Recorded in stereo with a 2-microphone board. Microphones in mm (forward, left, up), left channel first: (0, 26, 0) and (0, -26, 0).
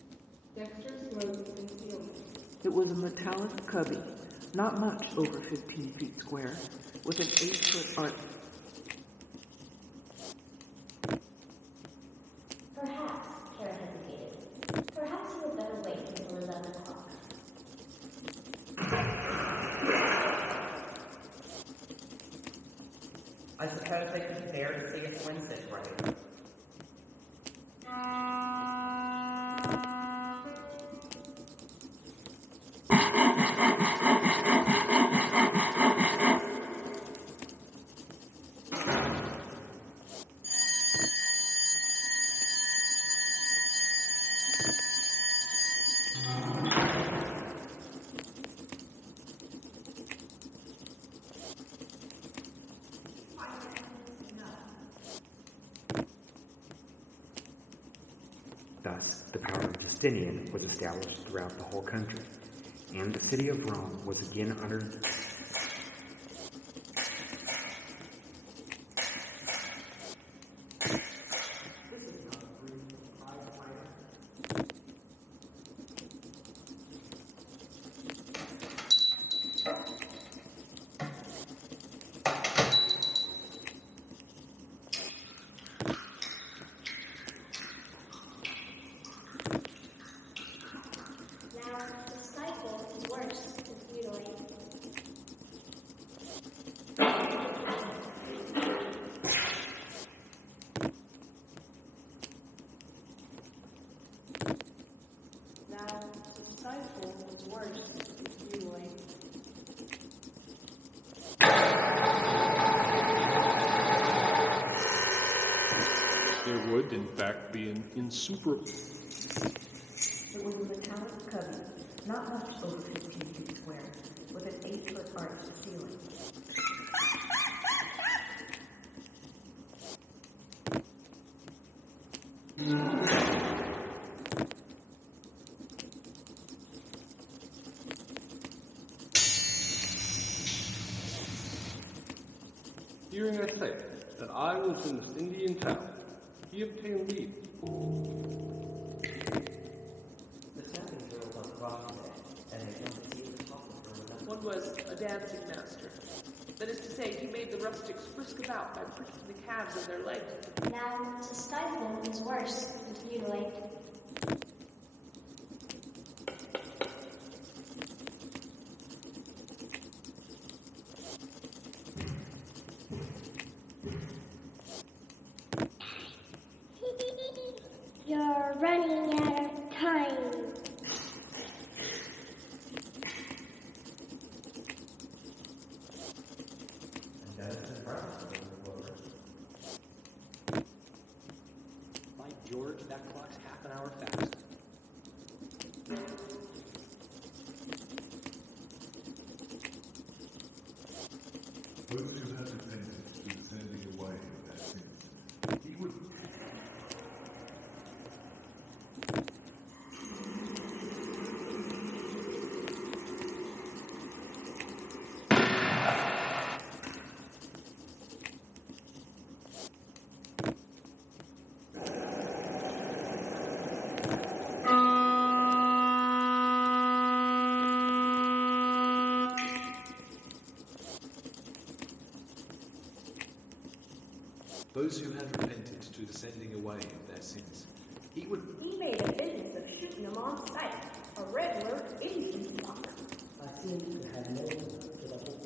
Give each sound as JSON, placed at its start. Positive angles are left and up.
{"t": 0.6, "sound": "a woman speaking", "side_deg": 50, "distance_m": 1.9}
{"t": 2.6, "sound": "a woman speaking", "side_deg": 40, "distance_m": 0.8}
{"t": 7.1, "sound": "crushing", "side_deg": -20, "distance_m": 1.1}
{"t": 12.8, "sound": "a woman speaking", "side_deg": 15, "distance_m": 2.5}
{"t": 18.8, "sound": "a splash", "side_deg": -60, "distance_m": 7.0}
{"t": 23.6, "sound": "a woman speaking", "side_deg": -55, "distance_m": 3.0}
{"t": 27.8, "sound": "a violin", "side_deg": 45, "distance_m": 4.0}
{"t": 30.4, "sound": "a piano", "side_deg": 80, "distance_m": 6.0}
{"t": 32.9, "sound": "sawing", "side_deg": -25, "distance_m": 0.6}
{"t": 38.7, "sound": "a door slam", "side_deg": -50, "distance_m": 6.0}
{"t": 40.4, "sound": "a bell", "side_deg": 55, "distance_m": 3.5}
{"t": 46.1, "sound": "a door slam", "side_deg": -40, "distance_m": 2.5}
{"t": 53.1, "sound": "a woman speaking", "side_deg": -75, "distance_m": 6.0}
{"t": 58.8, "sound": "a man speaking", "side_deg": 40, "distance_m": 0.9}
{"t": 65.0, "sound": "a camera shutter", "side_deg": -70, "distance_m": 3.0}
{"t": 71.9, "sound": "a man speaking", "side_deg": -65, "distance_m": 5.0}
{"t": 78.3, "sound": "a bell", "side_deg": -15, "distance_m": 1.0}
{"t": 84.9, "sound": "chewing", "side_deg": -10, "distance_m": 4.0}
{"t": 91.5, "sound": "a woman speaking", "side_deg": 30, "distance_m": 2.5}
{"t": 97.0, "sound": "a door slam", "side_deg": 75, "distance_m": 5.5}
{"t": 99.2, "sound": "a gunshot", "side_deg": -50, "distance_m": 3.0}
{"t": 105.7, "sound": "a woman speaking", "side_deg": 30, "distance_m": 3.0}
{"t": 111.4, "sound": "a drill", "side_deg": 35, "distance_m": 4.0}
{"t": 114.7, "sound": "a drill", "side_deg": 55, "distance_m": 1.5}
{"t": 116.5, "sound": "a man speaking", "side_deg": 5, "distance_m": 0.7}
{"t": 118.7, "sound": "keys jangling", "side_deg": 75, "distance_m": 3.0}
{"t": 120.3, "sound": "a woman speaking", "side_deg": 50, "distance_m": 2.0}
{"t": 126.5, "sound": "a squeak", "side_deg": 85, "distance_m": 0.9}
{"t": 132.6, "sound": "a door slam", "side_deg": 70, "distance_m": 6.0}
{"t": 139.2, "sound": "a chime", "side_deg": 10, "distance_m": 3.0}
{"t": 143.1, "sound": "a man speaking", "side_deg": -30, "distance_m": 0.9}
{"t": 147.6, "sound": "a piano", "side_deg": 30, "distance_m": 4.5}
{"t": 149.0, "sound": "a camera shutter", "side_deg": -55, "distance_m": 1.6}
{"t": 150.6, "sound": "a man speaking", "side_deg": 45, "distance_m": 2.0}
{"t": 154.3, "sound": "a woman speaking", "side_deg": -10, "distance_m": 1.2}
{"t": 160.7, "sound": "a woman speaking", "side_deg": -10, "distance_m": 4.0}
{"t": 166.3, "sound": "knocking", "side_deg": 30, "distance_m": 0.9}
{"t": 171.9, "sound": "a thud", "side_deg": -85, "distance_m": 5.5}
{"t": 175.8, "sound": "a child speaking", "side_deg": 20, "distance_m": 1.0}
{"t": 180.8, "sound": "tape being pulled", "side_deg": 70, "distance_m": 6.5}
{"t": 187.2, "sound": "a man speaking", "side_deg": 40, "distance_m": 3.0}
{"t": 192.2, "sound": "a man speaking", "side_deg": -20, "distance_m": 1.2}
{"t": 195.9, "sound": "a snare drum", "side_deg": 70, "distance_m": 4.5}
{"t": 201.9, "sound": "a man speaking", "side_deg": -70, "distance_m": 2.5}
{"t": 206.1, "sound": "a squeak", "side_deg": -60, "distance_m": 4.5}
{"t": 209.7, "sound": "a running tap", "side_deg": 85, "distance_m": 3.0}
{"t": 215.3, "sound": "an explosion", "side_deg": 15, "distance_m": 0.6}
{"t": 216.8, "sound": "snoring", "side_deg": -60, "distance_m": 4.0}
{"t": 221.7, "sound": "boiling", "side_deg": -75, "distance_m": 6.5}
{"t": 224.6, "sound": "a violin", "side_deg": 25, "distance_m": 1.1}
{"t": 229.4, "sound": "dripping", "side_deg": 70, "distance_m": 3.0}
{"t": 234.7, "sound": "a man speaking", "side_deg": -10, "distance_m": 1.6}
{"t": 238.6, "sound": "a woman speaking", "side_deg": 50, "distance_m": 1.7}
{"t": 243.4, "sound": "a man speaking", "side_deg": 60, "distance_m": 2.0}